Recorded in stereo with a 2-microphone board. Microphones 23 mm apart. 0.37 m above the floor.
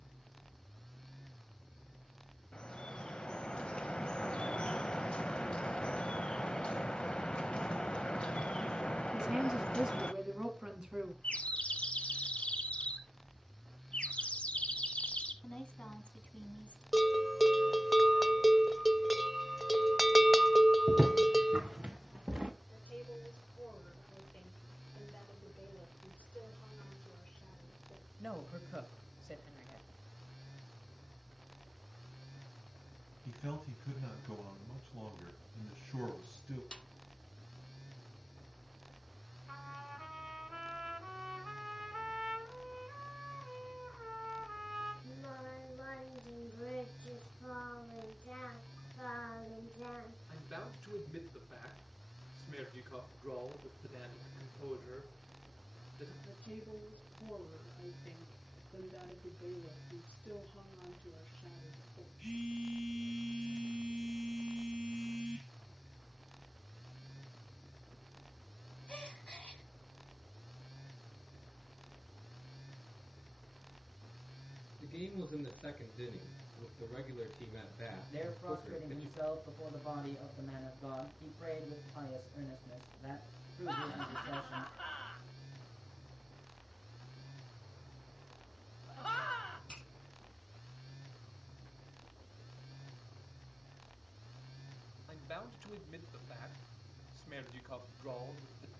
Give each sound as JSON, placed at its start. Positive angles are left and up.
{"t": 2.5, "sound": "dripping", "side_deg": 50, "distance_m": 0.5}
{"t": 9.1, "sound": "a woman speaking", "side_deg": -40, "distance_m": 3.0}
{"t": 11.2, "sound": "a bird", "side_deg": 90, "distance_m": 1.2}
{"t": 15.4, "sound": "a woman speaking", "side_deg": 55, "distance_m": 1.9}
{"t": 16.9, "sound": "a bell", "side_deg": -25, "distance_m": 0.6}
{"t": 20.9, "sound": "footsteps", "side_deg": -80, "distance_m": 1.7}
{"t": 22.7, "sound": "a woman speaking", "side_deg": 65, "distance_m": 8.5}
{"t": 28.2, "sound": "a woman speaking", "side_deg": -35, "distance_m": 1.4}
{"t": 33.2, "sound": "a man speaking", "side_deg": -40, "distance_m": 2.5}
{"t": 36.7, "sound": "a snare drum", "side_deg": 45, "distance_m": 1.0}
{"t": 39.5, "sound": "a trumpet", "side_deg": -35, "distance_m": 1.8}
{"t": 45.0, "sound": "singing", "side_deg": 50, "distance_m": 3.0}
{"t": 50.3, "sound": "a man speaking", "side_deg": -35, "distance_m": 4.5}
{"t": 56.2, "sound": "a woman speaking", "side_deg": 75, "distance_m": 8.5}
{"t": 62.2, "sound": "a phone buzzing", "side_deg": -35, "distance_m": 3.0}
{"t": 68.9, "sound": "a gasp", "side_deg": 55, "distance_m": 2.5}
{"t": 74.8, "sound": "a man speaking", "side_deg": 75, "distance_m": 8.0}
{"t": 78.1, "sound": "a man speaking", "side_deg": 5, "distance_m": 2.5}
{"t": 83.7, "sound": "laughter", "side_deg": 50, "distance_m": 1.8}
{"t": 89.7, "sound": "a finger snap", "side_deg": 50, "distance_m": 8.5}
{"t": 95.1, "sound": "a man speaking", "side_deg": -30, "distance_m": 1.5}